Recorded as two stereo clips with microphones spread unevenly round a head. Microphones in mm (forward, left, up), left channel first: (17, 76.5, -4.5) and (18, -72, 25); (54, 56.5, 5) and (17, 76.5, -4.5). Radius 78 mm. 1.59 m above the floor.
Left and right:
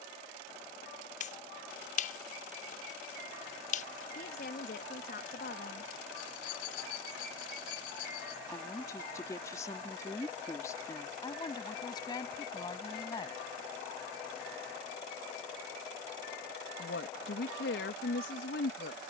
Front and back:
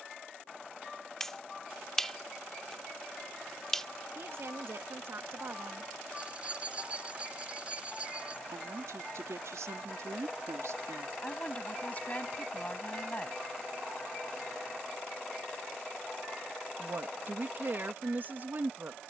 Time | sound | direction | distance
1.2 | a finger snap | 50° left | ?
4.2 | a woman speaking | 130° left | ?
6.2 | keys jangling | 90° left | ?
8.5 | a woman speaking | 165° left | ?
11.2 | a woman speaking | 25° left | ?
16.8 | a woman speaking | 110° left | ?